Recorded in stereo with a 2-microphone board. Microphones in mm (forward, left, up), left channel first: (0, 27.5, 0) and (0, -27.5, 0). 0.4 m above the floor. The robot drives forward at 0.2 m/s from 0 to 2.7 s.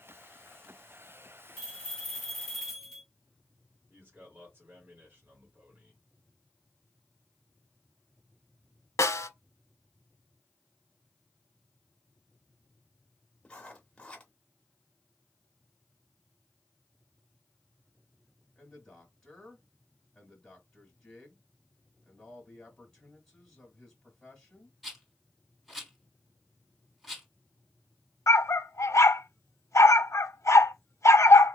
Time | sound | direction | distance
1.6 | a bell | centre (ahead or behind) | 1.8 m
3.9 | a man speaking | 35° right (ahead or behind) | 1.8 m
9.0 | a snare drum | 75° left (ahead or behind) | 0.7 m
13.4 | writing | 20° left (ahead or behind) | 1.0 m
18.6 | a man speaking | centre (ahead or behind) | 2 m
24.8 | a rattle | 5° right (ahead or behind) | 3 m
28.3 | a dog barking | 75° left (ahead or behind) | 0.6 m